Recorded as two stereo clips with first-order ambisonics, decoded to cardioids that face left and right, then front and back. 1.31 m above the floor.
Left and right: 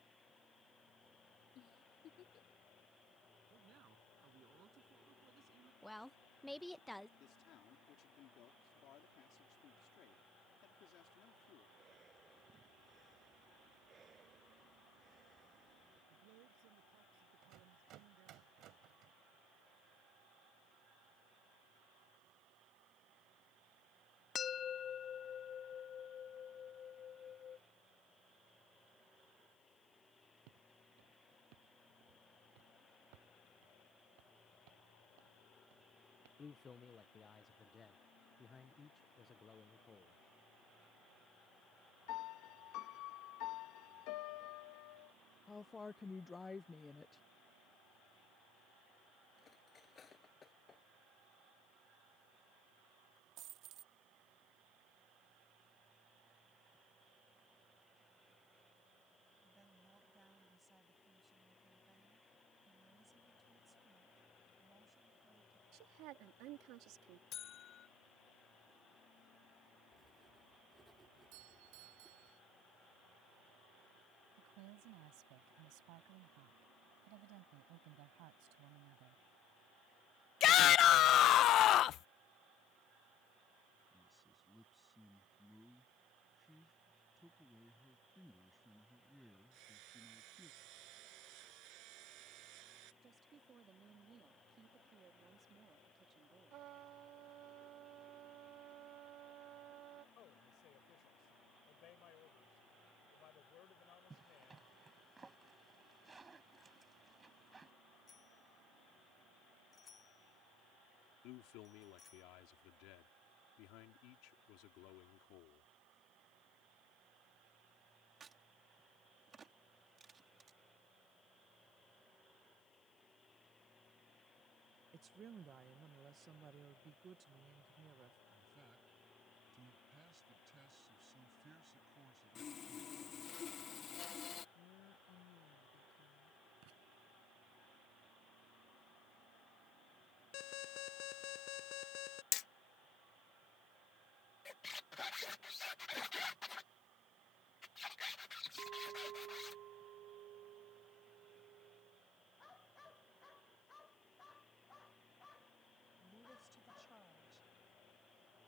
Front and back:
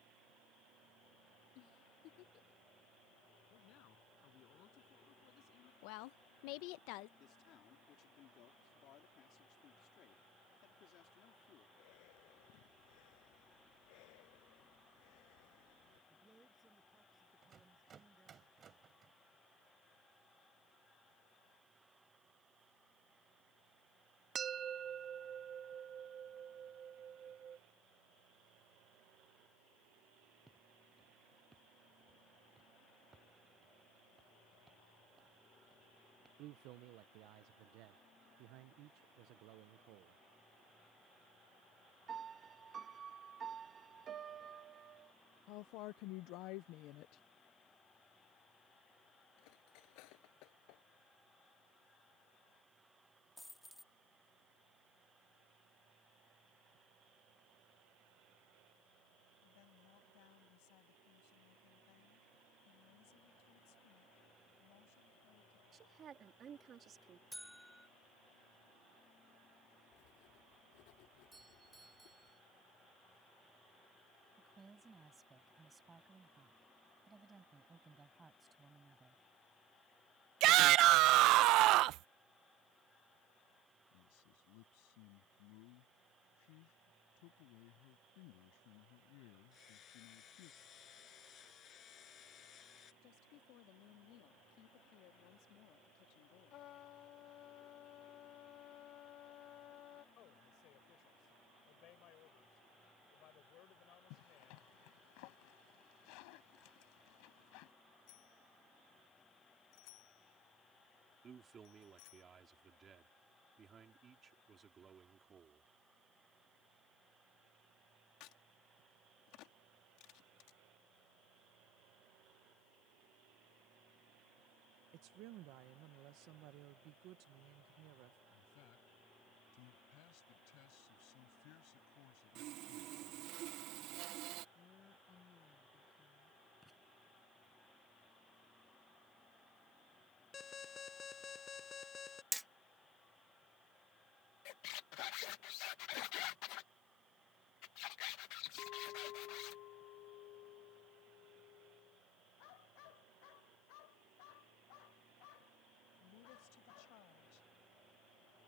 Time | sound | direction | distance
1.6 | a giggle | 35° left | ?
3.5 | a man speaking | 35° right | ?
5.8 | a woman speaking | straight ahead | ?
7.2 | a man speaking | 45° left | ?
11.8 | breathing | 20° right | ?
16.1 | a man speaking | 100° right | ?
17.4 | a rattle | 120° right | ?
24.4 | a bell | 135° left | ?
30.5 | footsteps | 100° right | ?
36.4 | a man speaking | 160° left | ?
42.1 | a piano | 115° left | ?
45.5 | a woman speaking | 10° left | ?
49.4 | cutlery clinking | 20° left | ?
53.4 | a dropped coin | 85° right | ?
59.4 | a woman speaking | 10° right | ?
65.7 | a woman speaking | 120° right | ?
67.3 | a buzzer | 90° left | ?
69.9 | writing | 15° right | ?
71.3 | a doorbell | 100° right | ?
74.4 | a woman speaking | 105° right | ?
80.4 | a shout | 140° left | ?
83.9 | a man speaking | straight ahead | ?
89.5 | hammering | 55° right | ?
93.0 | a woman speaking | 25° right | ?
96.5 | a trumpet | 45° right | ?
100.2 | a man speaking | 40° left | ?
104.1 | a zipper | 15° right | ?
108.1 | a bicycle bell | 20° left | ?
111.2 | a man speaking | 115° left | ?
118.2 | a crack | 25° right | ?
124.9 | a woman speaking | 150° right | ?
128.3 | a man speaking | 15° right | ?
132.3 | sawing | 150° left | ?
134.6 | a woman speaking | 60° left | ?
136.6 | writing | 85° right | ?
140.3 | an alarm | 65° left | ?
142.3 | hammering | 90° left | ?
144.4 | a squeak | 15° left | ?
148.6 | a clink | 40° right | ?
152.4 | a dog barking | 10° left | ?
156.0 | a woman speaking | 5° left | ?